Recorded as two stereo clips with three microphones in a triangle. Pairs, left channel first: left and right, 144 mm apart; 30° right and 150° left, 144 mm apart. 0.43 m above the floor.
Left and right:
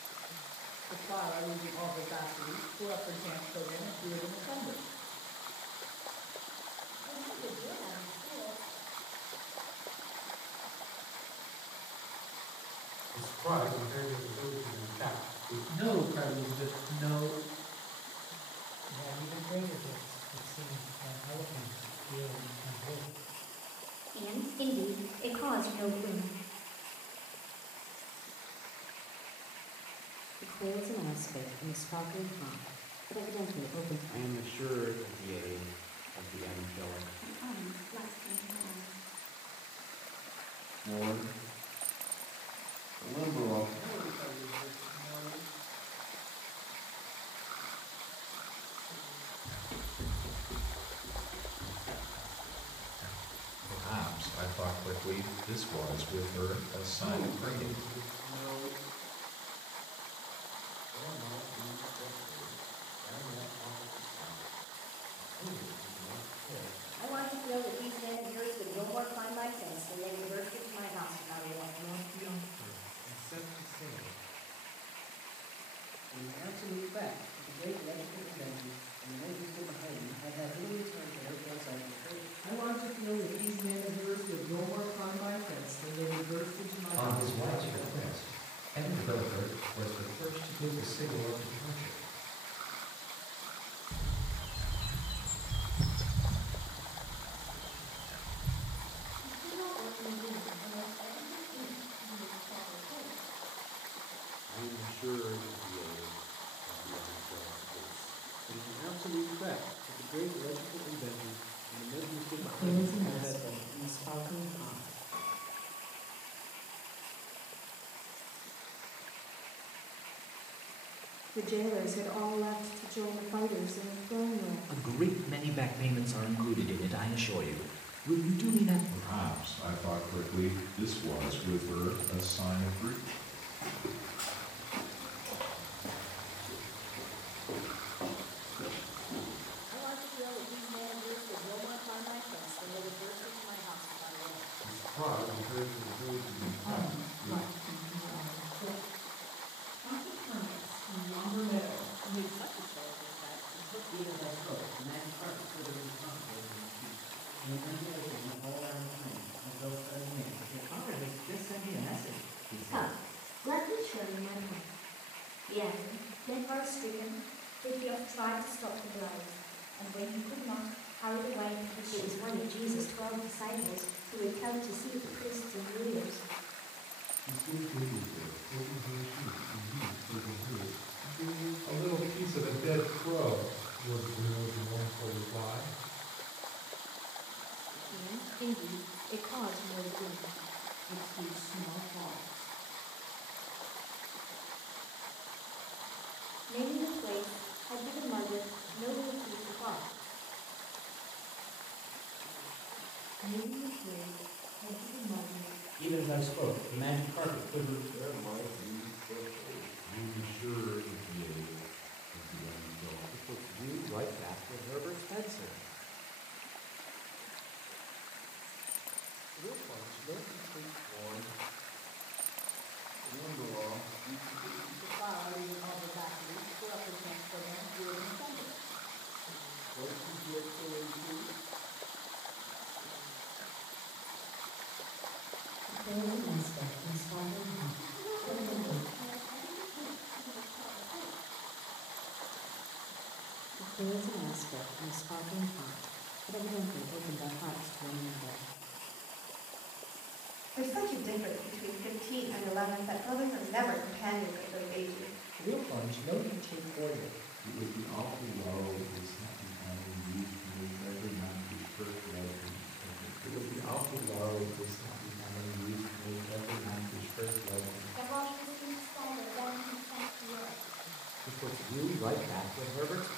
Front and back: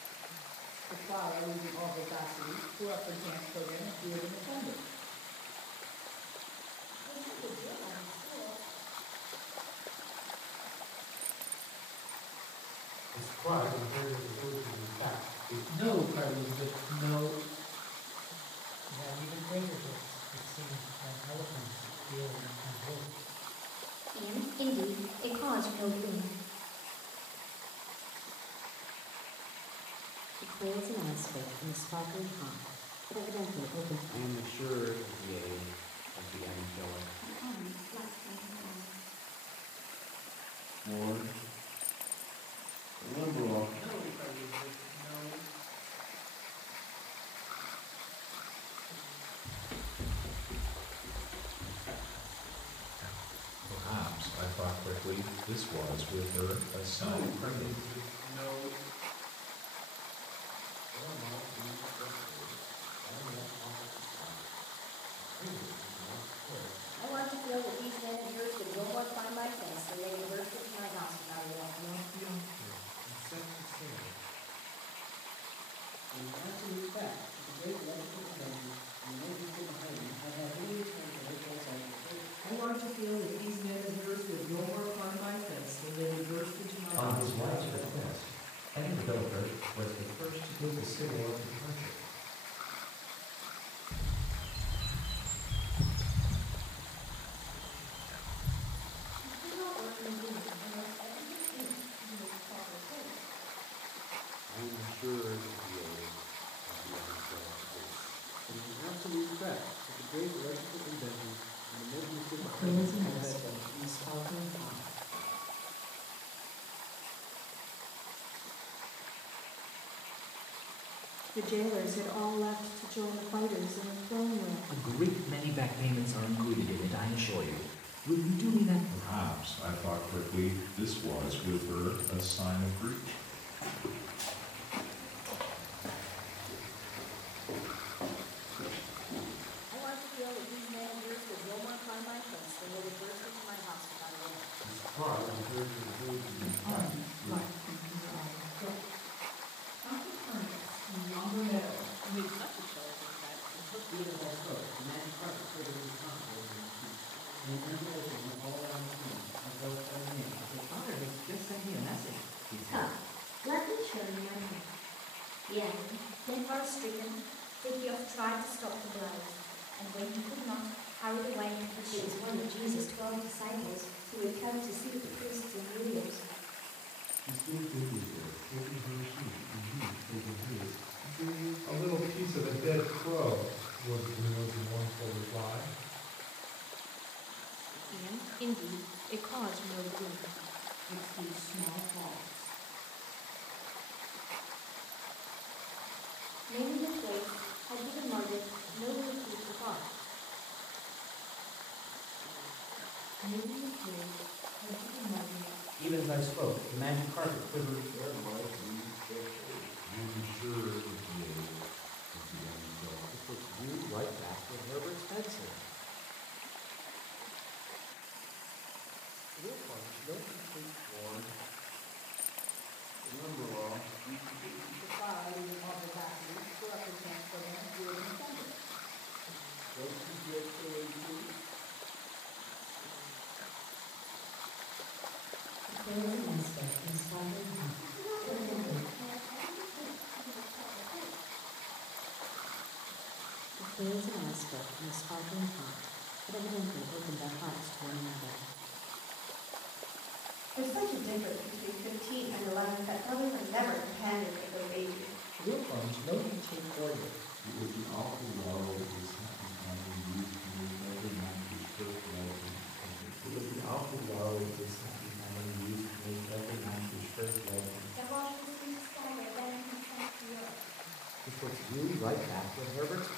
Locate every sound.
0.9 s a woman speaking: 160° right, 1.1 m
7.1 s a woman speaking: 15° right, 1.4 m
13.1 s a man speaking: 40° right, 1.9 m
15.7 s a man speaking: 160° right, 3 m
18.9 s a man speaking: 45° left, 1.6 m
24.1 s a woman speaking: 140° left, 1.1 m
30.4 s a woman speaking: 95° left, 0.8 m
34.1 s a man speaking: 25° right, 0.9 m
37.2 s a woman speaking: 10° left, 1.2 m
40.8 s a man speaking: 10° right, 1.6 m
43.7 s a man speaking: 125° right, 1.3 m
49.5 s running footsteps: 120° right, 1.3 m; by 54.4 s 135° right, 5.5 m
53.7 s a man speaking: 170° right, 1.1 m
56.9 s a man speaking: 120° right, 2.5 m
60.9 s a man speaking: 50° right, 1.8 m
67.0 s a woman speaking: 40° right, 1.3 m
71.8 s a man speaking: 165° right, 0.8 m
76.1 s a man speaking: 20° right, 1.8 m
82.4 s a woman speaking: 160° right, 3.5 m
87.0 s a man speaking: 145° right, 3.5 m
93.9 s a bird: 70° right, 0.8 m
99.2 s a woman speaking: 125° right, 1.8 m
104.5 s a man speaking: 125° left, 0.7 m
108.5 s a man speaking: 25° right, 0.7 m
112.4 s a woman speaking: 25° left, 1.1 m
115.1 s a piano: 65° right, 1.5 m
121.3 s a woman speaking: 95° right, 0.8 m
124.7 s a man speaking: 5° left, 0.7 m
128.9 s a man speaking: 120° right, 2.5 m
133.1 s footsteps: 60° right, 1.6 m; by 139.6 s 150° right, 4.5 m
139.7 s a woman speaking: 75° right, 0.9 m
144.6 s a man speaking: 25° right, 2.5 m
146.4 s a woman speaking: 135° right, 1.1 m
148.6 s a woman speaking: 125° right, 1.9 m
152.0 s a woman speaking: 40° left, 0.8 m
153.9 s a man speaking: 135° right, 2.5 m
160.7 s a man speaking: 140° right, 1.1 m
162.7 s a woman speaking: 155° right, 2.5 m
166.5 s a woman speaking: 60° left, 1.5 m
171.9 s a woman speaking: 170° left, 1.3 m
177.2 s a man speaking: 120° right, 3 m
181.6 s a man speaking: 130° right, 3.5 m
187.9 s a woman speaking: 120° right, 0.8 m
190.9 s a woman speaking: 65° right, 1.3 m
196.5 s a woman speaking: 140° left, 1.2 m
203.2 s a woman speaking: 145° right, 3 m
205.8 s a man speaking: 60° left, 1.2 m
207.9 s a man speaking: 135° right, 1.7 m
209.9 s a man speaking: 105° left, 1.2 m
213.1 s a man speaking: 45° right, 0.8 m
219.4 s a man speaking: 80° left, 0.9 m
220.9 s a man speaking: 110° right, 1.3 m
224.8 s a woman speaking: 55° right, 0.9 m
229.8 s a man speaking: 145° right, 2.0 m
235.7 s a woman speaking: 50° right, 2 m
237.8 s a woman speaking: 150° right, 3 m
243.6 s a woman speaking: 55° left, 0.8 m
250.6 s a woman speaking: 155° right, 2.5 m
255.4 s a man speaking: 75° right, 1.4 m
257.4 s a man speaking: 145° right, 2.5 m
263.2 s a man speaking: 145° left, 1.3 m
267.9 s a woman speaking: 45° right, 1.7 m
271.3 s a man speaking: 50° right, 0.8 m